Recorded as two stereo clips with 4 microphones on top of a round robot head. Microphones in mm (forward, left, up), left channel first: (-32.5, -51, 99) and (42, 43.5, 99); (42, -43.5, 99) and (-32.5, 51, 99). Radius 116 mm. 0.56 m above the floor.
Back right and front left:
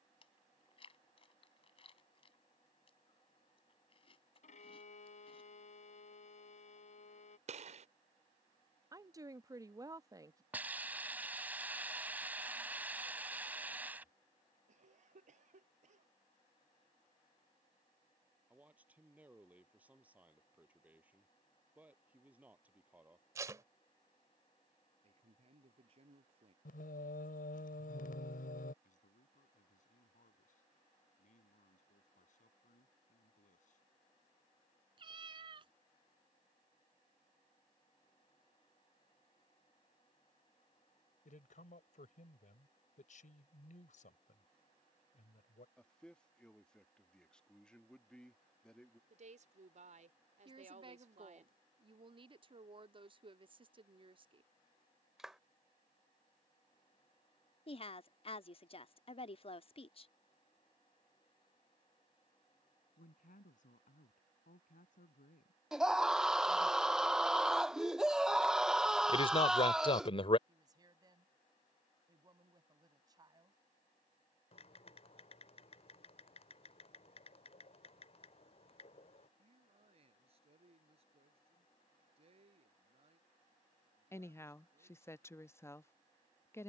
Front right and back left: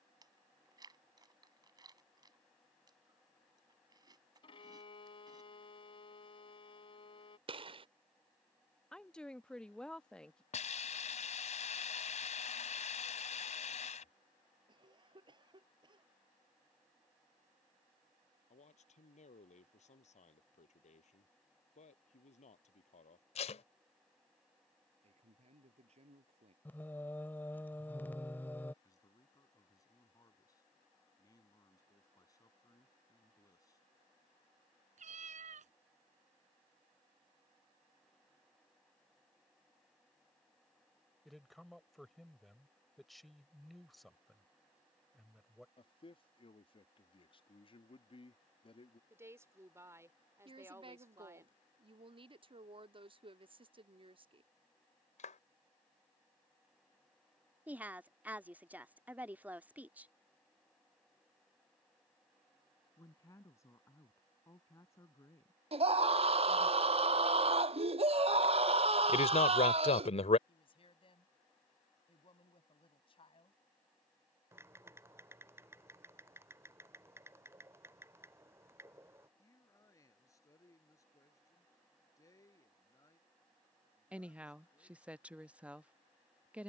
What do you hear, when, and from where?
0.2 s chewing: 175° right
4.4 s a violin: 100° right
7.5 s a gunshot: 85° left
8.9 s a woman speaking: 25° left
10.5 s a hiss: 25° right
14.7 s a cough: 75° left
18.5 s a man speaking: 25° right
23.4 s tape being pulled: 15° right
25.0 s a man speaking: 95° left
26.6 s singing: 130° right
28.8 s a man speaking: 115° right
35.0 s a cat meowing: 105° left
41.2 s a man speaking: 140° right
45.8 s a man speaking: 50° right
49.1 s a woman speaking: 60° left
50.5 s a woman speaking: 90° left
55.2 s a clap: 35° right
57.7 s a woman speaking: 155° right
63.0 s a woman speaking: 120° right
65.7 s a scream: 135° left
69.1 s a man speaking: 85° right
70.5 s a woman speaking: 5° right
74.5 s typing on a keyboard: 165° right
79.4 s a man speaking: 10° left
84.1 s a woman speaking: 165° right